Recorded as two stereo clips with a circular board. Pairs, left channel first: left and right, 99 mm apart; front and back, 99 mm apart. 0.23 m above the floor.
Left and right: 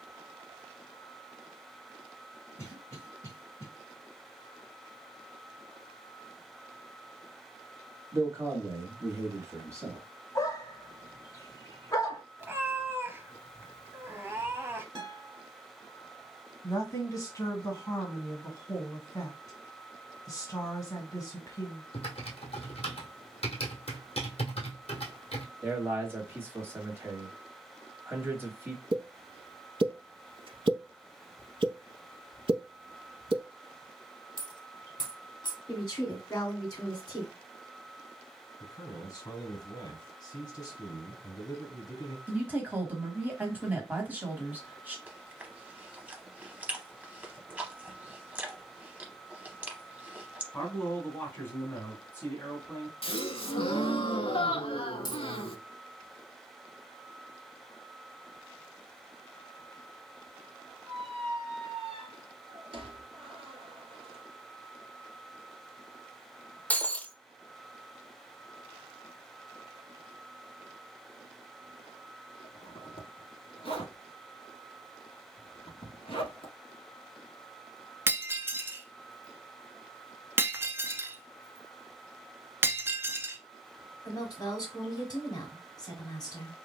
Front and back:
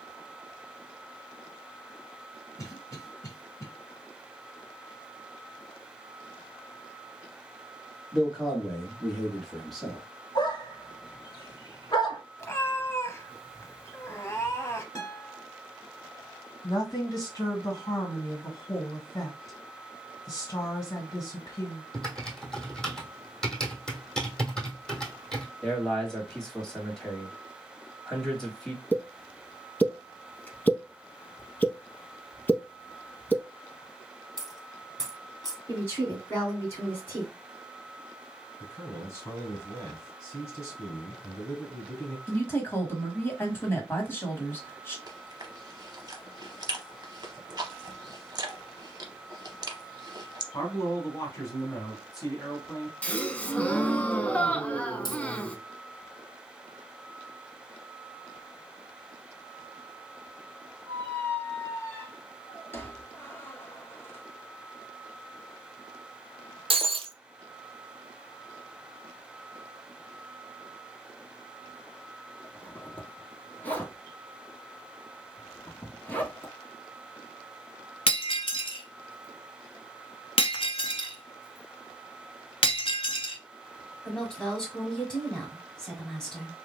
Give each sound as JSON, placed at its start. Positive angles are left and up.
{"t": 2.6, "sound": "a cough", "azimuth_deg": 40, "distance_m": 2.0}
{"t": 8.1, "sound": "a man speaking", "azimuth_deg": -90, "distance_m": 1.1}
{"t": 10.3, "sound": "a dog barking", "azimuth_deg": 40, "distance_m": 0.7}
{"t": 12.4, "sound": "a cat meowing", "azimuth_deg": -40, "distance_m": 0.7}
{"t": 14.9, "sound": "a guitar", "azimuth_deg": -55, "distance_m": 1.2}
{"t": 16.6, "sound": "a woman speaking", "azimuth_deg": 40, "distance_m": 2.0}
{"t": 21.9, "sound": "typing on a keyboard", "azimuth_deg": 85, "distance_m": 1.3}
{"t": 25.6, "sound": "a man speaking", "azimuth_deg": -70, "distance_m": 1.1}
{"t": 28.9, "sound": "a pop", "azimuth_deg": -70, "distance_m": 0.6}
{"t": 34.4, "sound": "a dropped coin", "azimuth_deg": 50, "distance_m": 1.6}
{"t": 35.7, "sound": "a woman speaking", "azimuth_deg": 50, "distance_m": 1.9}
{"t": 38.6, "sound": "a man speaking", "azimuth_deg": 55, "distance_m": 1.8}
{"t": 42.3, "sound": "a woman speaking", "azimuth_deg": -35, "distance_m": 1.1}
{"t": 45.1, "sound": "chewing", "azimuth_deg": -160, "distance_m": 0.7}
{"t": 50.5, "sound": "a man speaking", "azimuth_deg": 30, "distance_m": 2.0}
{"t": 53.0, "sound": "a gasp", "azimuth_deg": 75, "distance_m": 0.5}
{"t": 55.0, "sound": "a dropped coin", "azimuth_deg": 45, "distance_m": 1.6}
{"t": 60.9, "sound": "a squeak", "azimuth_deg": -70, "distance_m": 1.1}
{"t": 66.7, "sound": "breaking glass", "azimuth_deg": 165, "distance_m": 0.5}
{"t": 72.4, "sound": "a zipper", "azimuth_deg": 75, "distance_m": 1.0}
{"t": 78.1, "sound": "breaking glass", "azimuth_deg": -25, "distance_m": 0.6}
{"t": 84.0, "sound": "a woman speaking", "azimuth_deg": 80, "distance_m": 1.9}